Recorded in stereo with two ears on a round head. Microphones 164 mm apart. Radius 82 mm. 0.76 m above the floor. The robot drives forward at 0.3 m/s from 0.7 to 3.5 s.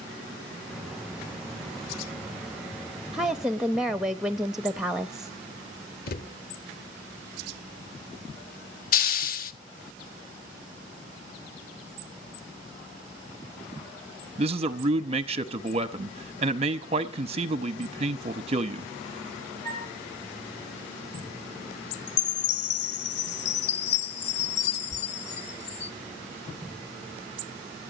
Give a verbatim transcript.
Hyacinth and Merriwig went into the palace. This is a rude makeshift of a weapon, and it may quite conceivably be painful to kill you.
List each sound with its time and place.
3.1 s a woman speaking: 5° right (ahead or behind), 0.6 m
6.1 s a thud: 55° left (ahead or behind), 1.2 m
8.9 s a hiss: 55° left (ahead or behind), 0.8 m
14.4 s a man speaking: 35° right (ahead or behind), 0.9 m
19.6 s a flute: 10° left (ahead or behind), 5.5 m
22.1 s a chime: 65° left (ahead or behind), 0.7 m
24.9 s a thud: 85° left, 4 m